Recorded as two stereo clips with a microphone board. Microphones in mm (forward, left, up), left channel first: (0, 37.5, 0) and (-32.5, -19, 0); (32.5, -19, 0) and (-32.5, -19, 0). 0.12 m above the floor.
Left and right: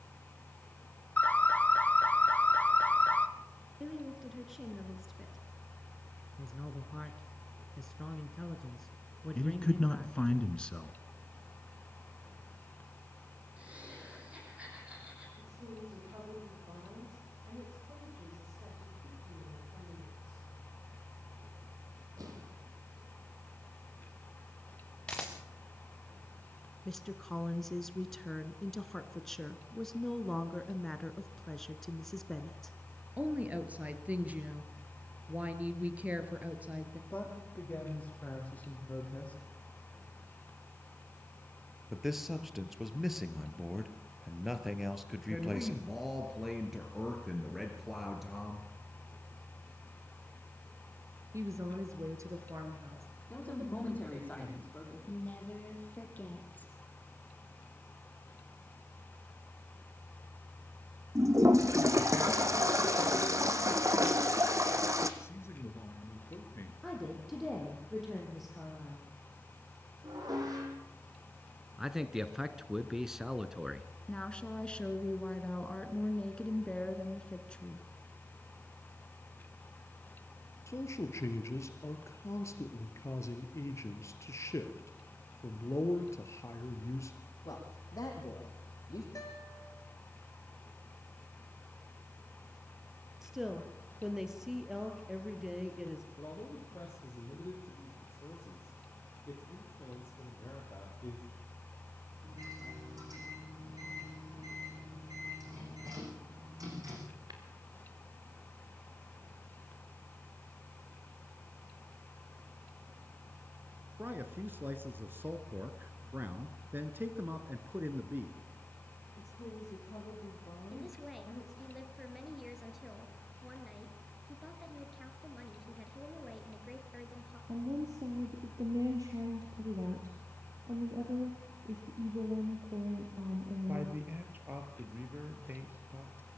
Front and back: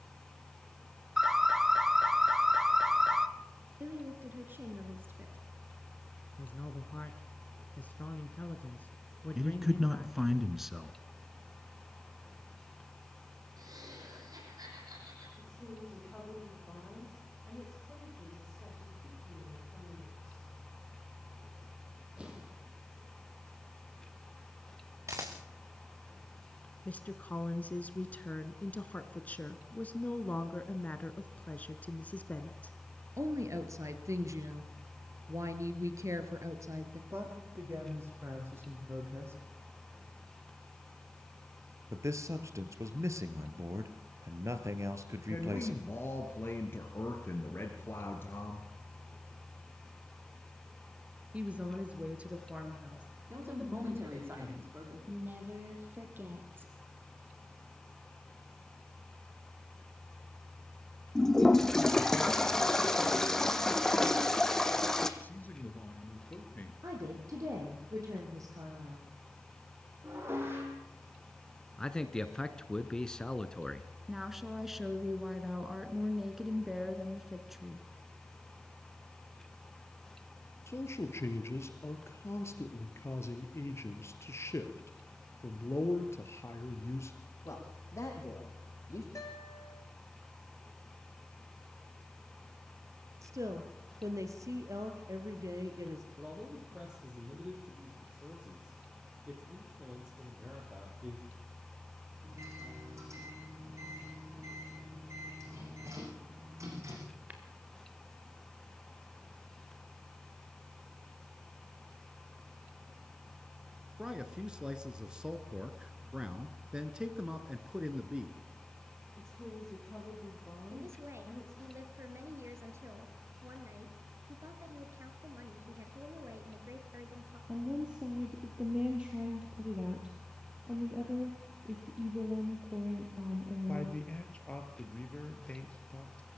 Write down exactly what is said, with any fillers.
Lily lifted her chin the least bit. His noble heart, his strong intelligence would bring him back. Yet he could not find himself. This series of public bonds and its closures expected quickly in the coming weeks. Mister Collins's return into Hertfordshire was no longer a matter of pleasure to Missus Bennet. Only outside things, you know. Why need we care for outside things? But, began Miss Frances in protest. But this substance was missing on board, and nothing else could replace it. Can we fall plane to Earth in the Red Cloud, Tom? He was on his way to the farmhouse. Not of the momentary silence, but never forget. I did, today, returned Miss Carlyle. I think the effect would be salutary. Now shall I show thee why thou art more naked and bare than the fig tree. Social changes are constantly causing ages to shift from lower to higher use. Well, that boy used to. Still, when they see elk every day, it is... But although the press is limited to recent sources, its influence in America is... Fry a few slices of salt pork, brown, then take them up and put in the beef. It's here as he covered his bonds. In this way, he lived for many years until, one night, he thought that he would count the money he had hidden away in a great earthen pot. On one side is the man trying to put it out. On the other is the evil one pouring on and on. By the edge of the river they stopped.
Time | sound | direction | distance
1.2 | an alarm | 105° left | 1.0 m
3.8 | a woman speaking | 160° left | 1.8 m
6.4 | a man speaking | 20° right | 1.1 m
9.3 | a man speaking | 105° left | 1.1 m
13.6 | laughter | 170° left | 6.5 m
15.4 | a woman speaking | 85° right | 9.5 m
22.2 | an explosion | 110° right | 3.5 m
25.1 | a camera shutter | 140° left | 3.5 m
26.9 | a woman speaking | 15° right | 1.2 m
33.2 | a woman speaking | straight behind | 2 m
37.1 | a man speaking | 130° left | 5.5 m
41.9 | a man speaking | 155° left | 1.9 m
45.3 | a man speaking | 35° right | 2 m
51.3 | a woman speaking | 115° right | 2 m
53.3 | a man speaking | 125° left | 7 m
55.1 | a woman speaking | 125° left | 3.5 m
61.1 | a toilet flushing | 80° right | 1.4 m
65.2 | a man speaking | 45° left | 2 m
66.8 | a woman speaking | 155° left | 3.5 m
70.0 | dishes clattering | 125° right | 3.5 m
71.8 | a man speaking | 50° right | 1.0 m
74.1 | a woman speaking | 100° left | 1.5 m
80.7 | a man speaking | 35° left | 2 m
87.5 | a man speaking | 40° left | 6 m
89.2 | a guitar | 30° left | 4 m
93.2 | a woman speaking | 160° left | 2.5 m
96.2 | a man speaking | 115° left | 3.5 m
102.2 | a microwave | 140° right | 7 m
107.3 | tapping | 110° right | 3 m
114.0 | a man speaking | 115° right | 1.5 m
119.2 | a woman speaking | 80° left | 3.5 m
120.7 | a woman speaking | 155° left | 2.5 m
127.5 | a woman speaking | 105° right | 2.5 m
133.7 | a man speaking | 65° right | 2.5 m